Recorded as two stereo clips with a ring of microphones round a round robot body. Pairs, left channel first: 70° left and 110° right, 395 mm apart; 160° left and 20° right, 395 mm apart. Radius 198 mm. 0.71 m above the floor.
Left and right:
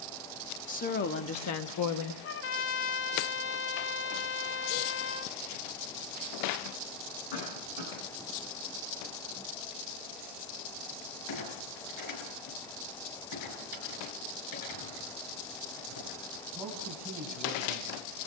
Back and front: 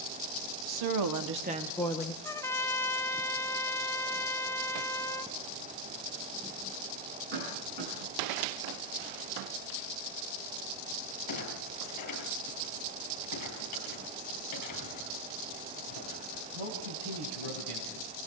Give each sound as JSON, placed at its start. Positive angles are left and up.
{"t": 0.7, "sound": "a woman speaking", "azimuth_deg": 0, "distance_m": 1.8}
{"t": 2.2, "sound": "a trumpet", "azimuth_deg": 80, "distance_m": 1.0}
{"t": 7.3, "sound": "a cough", "azimuth_deg": 45, "distance_m": 7.0}
{"t": 11.3, "sound": "a clunk", "azimuth_deg": 110, "distance_m": 7.0}
{"t": 16.5, "sound": "a man speaking", "azimuth_deg": -25, "distance_m": 5.0}